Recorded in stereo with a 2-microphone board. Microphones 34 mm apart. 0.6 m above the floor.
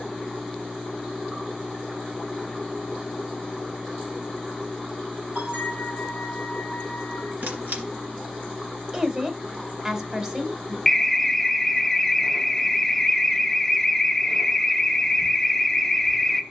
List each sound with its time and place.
5.3 s a bell: 50° right (ahead or behind), 3.5 m
7.4 s a camera shutter: 65° right (ahead or behind), 2.5 m
8.9 s a woman speaking: 25° right (ahead or behind), 2.0 m
10.9 s an alarm: 15° left (ahead or behind), 0.8 m